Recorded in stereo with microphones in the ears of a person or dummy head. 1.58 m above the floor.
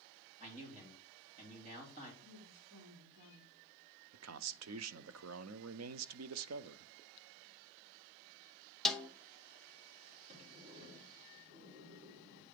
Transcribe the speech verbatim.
I knew him, and you now find... The constitution of the corona remains to be discovered.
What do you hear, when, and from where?
0.4 s a man speaking: 40° right (ahead or behind), 3 m
2.2 s a woman speaking: 80° right, 4.5 m
4.1 s a man speaking: 80° right, 0.5 m
8.8 s a snare drum: centre (ahead or behind), 0.9 m
10.3 s a sliding door: 45° right (ahead or behind), 3 m